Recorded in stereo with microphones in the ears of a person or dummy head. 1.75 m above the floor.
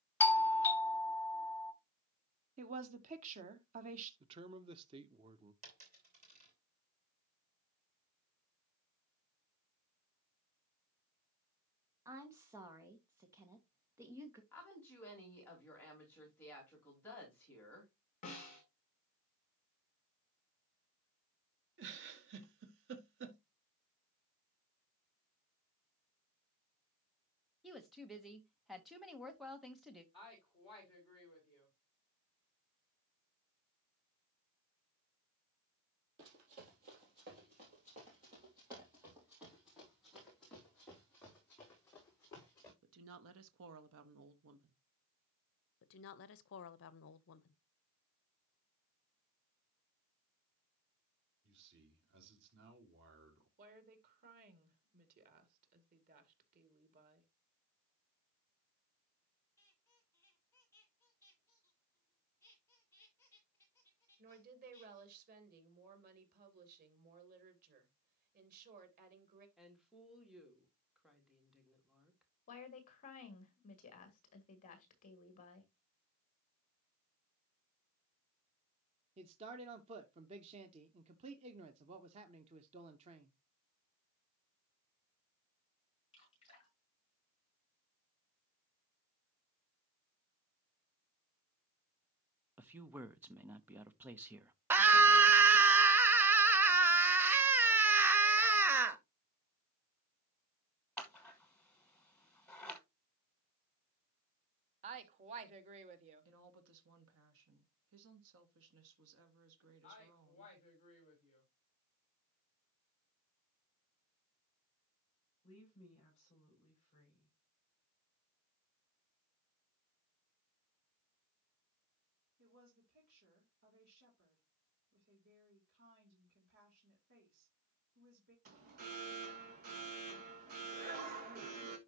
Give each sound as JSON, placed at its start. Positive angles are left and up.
{"t": 0.2, "sound": "a doorbell", "side_deg": 15, "distance_m": 0.5}
{"t": 2.6, "sound": "a woman speaking", "side_deg": -35, "distance_m": 0.9}
{"t": 4.2, "sound": "a man speaking", "side_deg": -20, "distance_m": 0.7}
{"t": 5.6, "sound": "a dropped coin", "side_deg": -45, "distance_m": 3.5}
{"t": 12.1, "sound": "a woman speaking", "side_deg": -20, "distance_m": 1.4}
{"t": 14.5, "sound": "a woman speaking", "side_deg": 0, "distance_m": 4.5}
{"t": 18.2, "sound": "a snare drum", "side_deg": 35, "distance_m": 2.5}
{"t": 21.8, "sound": "a giggle", "side_deg": -60, "distance_m": 1.5}
{"t": 27.6, "sound": "a woman speaking", "side_deg": -5, "distance_m": 0.8}
{"t": 30.1, "sound": "a woman speaking", "side_deg": 20, "distance_m": 6.0}
{"t": 36.2, "sound": "running footsteps", "side_deg": -50, "distance_m": 3.0}
{"t": 42.8, "sound": "a woman speaking", "side_deg": -70, "distance_m": 0.8}
{"t": 45.8, "sound": "a woman speaking", "side_deg": 55, "distance_m": 0.8}
{"t": 51.4, "sound": "a man speaking", "side_deg": -55, "distance_m": 3.0}
{"t": 53.6, "sound": "a woman speaking", "side_deg": -40, "distance_m": 2.0}
{"t": 59.6, "sound": "a squeak", "side_deg": 10, "distance_m": 6.0}
{"t": 64.2, "sound": "a woman speaking", "side_deg": -40, "distance_m": 2.5}
{"t": 69.6, "sound": "a woman speaking", "side_deg": -5, "distance_m": 2.0}
{"t": 72.5, "sound": "a woman speaking", "side_deg": 35, "distance_m": 1.8}
{"t": 79.2, "sound": "a man speaking", "side_deg": -25, "distance_m": 0.8}
{"t": 86.1, "sound": "dripping", "side_deg": 25, "distance_m": 5.5}
{"t": 92.6, "sound": "a man speaking", "side_deg": -15, "distance_m": 0.5}
{"t": 94.7, "sound": "a scream", "side_deg": -5, "distance_m": 0.8}
{"t": 101.0, "sound": "scissors", "side_deg": 10, "distance_m": 1.1}
{"t": 104.8, "sound": "a woman speaking", "side_deg": -35, "distance_m": 0.9}
{"t": 106.2, "sound": "a woman speaking", "side_deg": -70, "distance_m": 1.8}
{"t": 109.8, "sound": "a woman speaking", "side_deg": 30, "distance_m": 3.5}
{"t": 115.4, "sound": "a woman speaking", "side_deg": 25, "distance_m": 5.0}
{"t": 122.4, "sound": "a woman speaking", "side_deg": -65, "distance_m": 3.0}
{"t": 128.4, "sound": "an alarm", "side_deg": -50, "distance_m": 1.3}